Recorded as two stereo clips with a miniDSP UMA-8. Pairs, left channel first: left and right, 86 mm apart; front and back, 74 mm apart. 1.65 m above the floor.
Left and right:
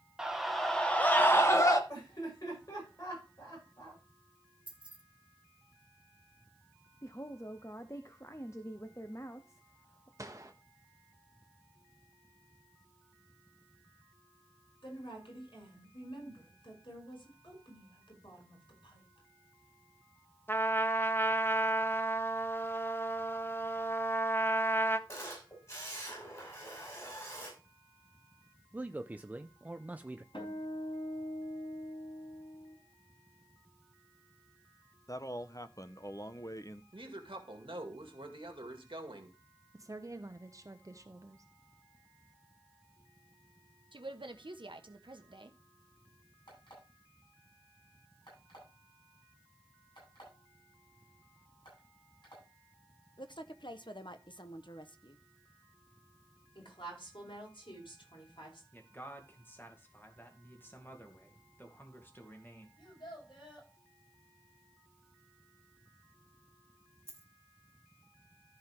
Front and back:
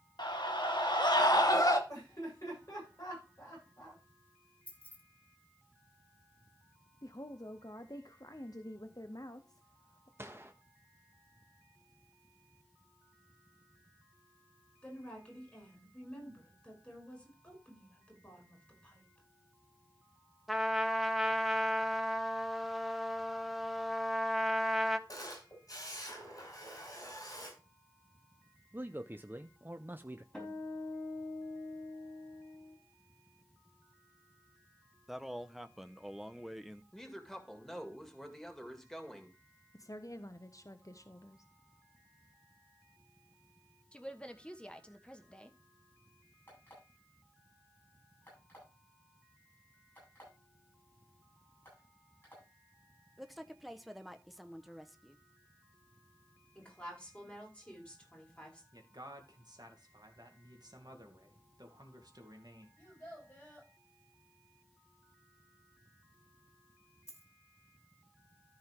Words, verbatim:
Behold, O God, they cry unto thee with their mouths. Then Raggedy Ann remembered that there was an opening at the bottom of the pipe. Will you go peaceably, or must we... That all happened a long way in... Neither couple knows where the other is going. But Sergei Ivanovich shrugged his shoulders. She would have been a Puseyite in the present day. Looks like a place where there might be someone to rescue. In collapsible metal tubes, twenty-five... Yet God can satisfy that need some other way, though hunger still remain. You go, girl!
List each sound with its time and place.
0.2 s a scream: 5° right, 2.0 m; by 1.8 s 40° left, 2.0 m
1.9 s laughter: 45° left, 9 m
4.7 s keys jangling: 70° right, 1.9 m
7.0 s a woman speaking: 35° left, 0.7 m
10.2 s a gunshot: 130° right, 1.1 m
14.8 s a woman speaking: 75° left, 6 m
20.5 s a trumpet: 90° left, 0.7 m
25.1 s a camera shutter: 40° left, 5 m
28.7 s a man speaking: 145° right, 0.5 m
30.3 s a guitar: 75° left, 4 m
35.1 s a man speaking: 95° left, 0.7 m
36.9 s a woman speaking: 85° right, 1.9 m
39.7 s a woman speaking: 40° right, 0.7 m
43.9 s a woman speaking: 75° right, 1.1 m
46.5 s an alarm clock: 65° left, 9 m
53.2 s a woman speaking: 90° left, 0.9 m
56.5 s a woman speaking: 75° left, 4.5 m
58.7 s a man speaking: 155° left, 2 m
62.8 s a child speaking: 60° left, 7.5 m
67.1 s a dropped coin: 35° right, 1.7 m